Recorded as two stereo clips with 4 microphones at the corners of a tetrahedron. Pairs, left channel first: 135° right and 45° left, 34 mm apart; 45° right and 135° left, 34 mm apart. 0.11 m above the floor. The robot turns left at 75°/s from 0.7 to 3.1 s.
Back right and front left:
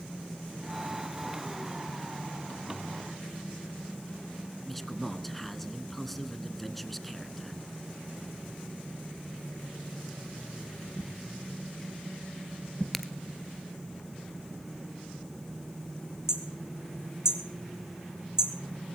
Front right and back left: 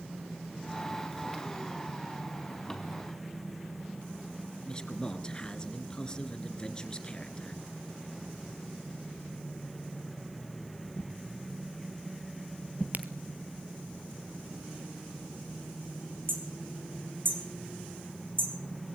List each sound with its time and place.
4.7 s a man speaking: 60° right, 1.7 m
11.0 s a whoosh: 85° right, 1.4 m
12.9 s a crack: 140° left, 0.9 m
16.3 s hammering: 110° left, 2.5 m